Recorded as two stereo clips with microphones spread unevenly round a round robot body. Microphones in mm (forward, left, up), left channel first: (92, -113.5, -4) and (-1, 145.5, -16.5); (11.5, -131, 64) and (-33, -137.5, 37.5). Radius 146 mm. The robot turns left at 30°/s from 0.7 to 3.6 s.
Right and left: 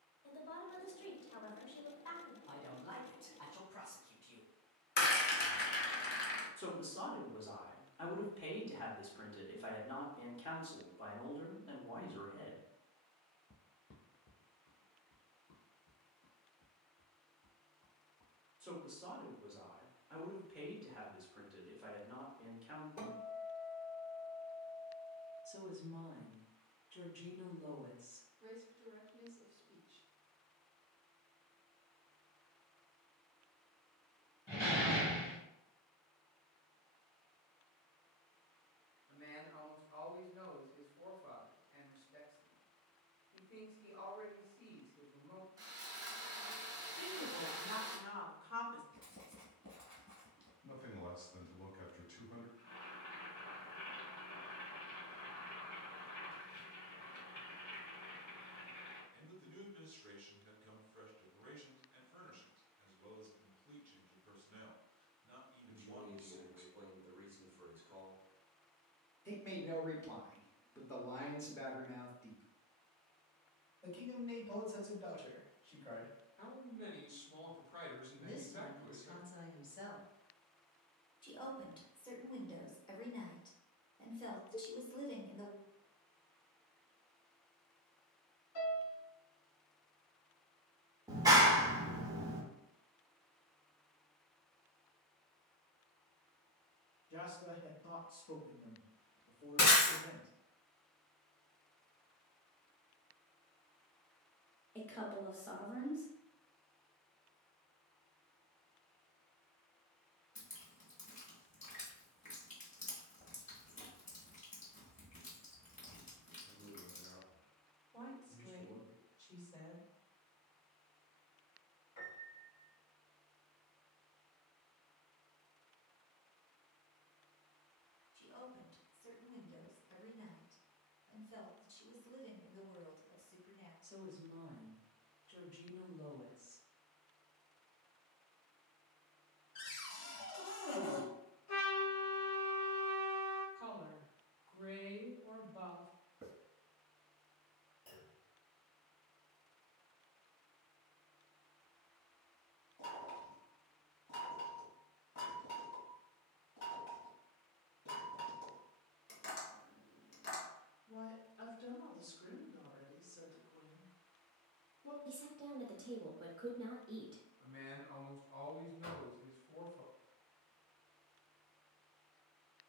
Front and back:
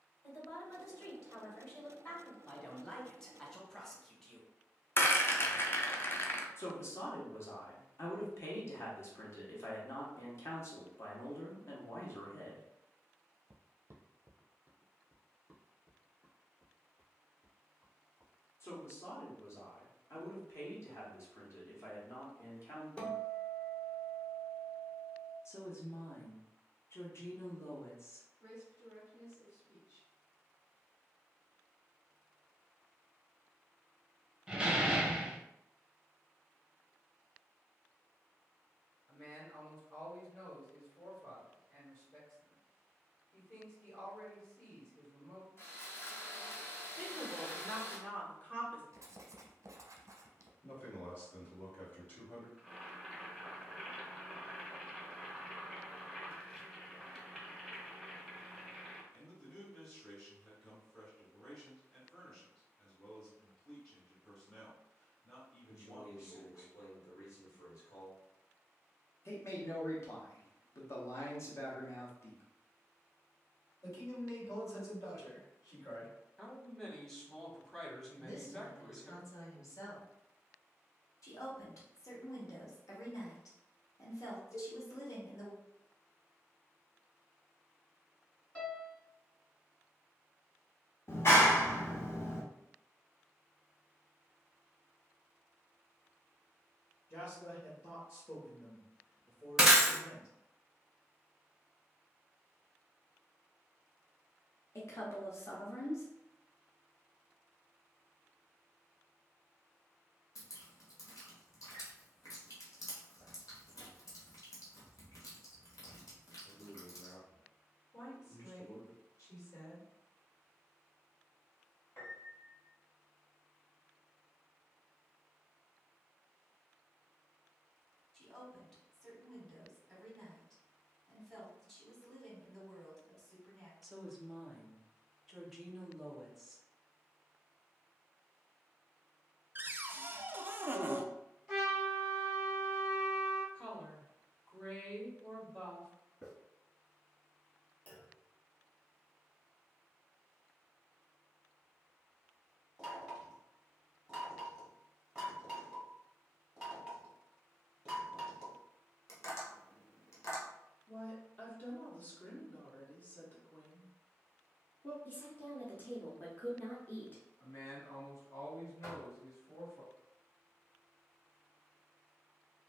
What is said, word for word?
At the bottom of the street, however, she looked back at me. I don't like it. I shall prosecute you. So besotted was I. I would have paid to have this printed if I had not been counseled by an older and wiser head. So besotted was I. I would have paid to have this printed if I had not been counseled. So is mine, Georgina Lois. Graceful directness of speech. A man almost always knows his forefathers and respects them. He thinks he already sees his remote. National compass. Nothing less than to look after two hundred. And that the new administration had come fresh decorations and furnishings, as well as a complete change in personnel. Not even one needs to explain the reason for his call. Kate made no reply, but the lines about her mouth deepened. The King of Naples has a daughter, she cried. How many small proprietors and manufacturers have... This one himself. She opened certain windows every night and felt that she was living in the... Jasper had not spoken them before the event. A couple of sovereigns? Quite straight, she said. She opened certain windows every night and felt that she was living in the world of supernatural. So is mine, Georgina Lois. Color, gray or buff. Why, I've done all the scrimming already, said the queen. Well, he sat down at the table, but could not eat. A man almost always knows his forefathers.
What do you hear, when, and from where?
0.2 s a woman speaking: 15° right, 1.3 m; by 2.4 s 65° right, 1.3 m
2.5 s a man speaking: 110° right, 1.0 m; by 4.5 s 145° right, 1.0 m
5.0 s a rattle: 65° right, 0.6 m
6.6 s a woman speaking: 25° right, 1.0 m
13.5 s footsteps: 135° right, 0.8 m; by 18.3 s 65° right, 2.5 m
18.6 s a woman speaking: 30° left, 1.1 m
23.0 s a guitar: 110° right, 0.9 m
25.4 s a woman speaking: 35° right, 0.8 m
28.4 s a woman speaking: 60° left, 1.0 m
34.5 s a door slam: 150° right, 0.7 m
39.1 s a man speaking: 45° right, 1.9 m
45.6 s sawing: 65° left, 0.7 m
47.0 s a woman speaking: 80° right, 1.3 m
48.9 s writing: 145° right, 0.7 m
50.6 s a man speaking: 60° right, 2.0 m
52.6 s boiling: 100° right, 1.4 m
59.1 s a man speaking: 135° left, 1.4 m
65.7 s a man speaking: 35° left, 1.1 m
69.2 s a man speaking: straight ahead, 0.8 m
73.8 s a man speaking: 5° right, 1.9 m
76.4 s a man speaking: 120° right, 1.4 m
78.2 s a woman speaking: 15° right, 1.1 m
81.2 s a woman speaking: straight ahead, 1.0 m
84.5 s a cowbell: 10° left, 1.6 m
88.5 s a piano: 65° right, 1.9 m
91.1 s a clap: 60° left, 0.5 m
97.1 s a man speaking: 45° right, 1.3 m
99.6 s breaking glass: 105° right, 1.3 m
104.8 s a woman speaking: 10° left, 0.7 m
110.3 s dripping: 5° right, 1.1 m
116.4 s a man speaking: 10° right, 1.7 m
117.9 s a woman speaking: 5° right, 1.6 m
122.0 s a piano: 45° right, 1.5 m
128.1 s a woman speaking: 110° right, 1.6 m
133.8 s a woman speaking: 130° right, 1.0 m
139.6 s a cupboard door: 115° right, 0.5 m
141.5 s a trumpet: 85° right, 1.6 m
143.6 s a woman speaking: 100° right, 1.5 m
146.2 s a hiss: 30° left, 1.2 m
147.9 s a clunk: 105° right, 1.1 m
152.8 s knocking: 105° right, 1.9 m
159.1 s tapping: 35° right, 1.2 m
160.9 s a woman speaking: 80° right, 1.0 m
165.1 s a woman speaking: 95° left, 0.8 m
167.4 s a man speaking: 20° right, 1.7 m
168.8 s knocking: 30° right, 1.5 m